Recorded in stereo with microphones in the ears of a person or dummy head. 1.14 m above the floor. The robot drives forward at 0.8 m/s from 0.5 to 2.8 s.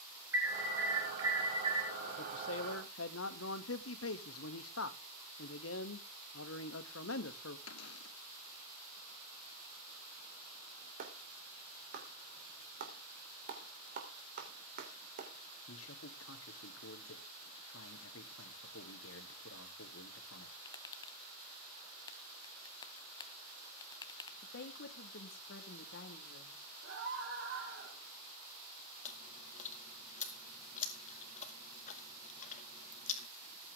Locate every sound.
0.3 s an alarm: 20° right (ahead or behind), 2.5 m; by 1.9 s 30° right (ahead or behind), 1.4 m
2.2 s a man speaking: 65° left (ahead or behind), 2.0 m; by 7.6 s 75° left (ahead or behind), 1.9 m
7.7 s a cupboard door: 80° left, 1.0 m
11.0 s a clap: 50° right (ahead or behind), 3 m
15.7 s a man speaking: 75° left (ahead or behind), 2.5 m
20.6 s tapping: 25° left (ahead or behind), 1.8 m
24.4 s a woman speaking: 65° left (ahead or behind), 1.6 m
26.8 s a scream: 70° right (ahead or behind), 4.5 m
29.1 s chewing: 40° left (ahead or behind), 2.0 m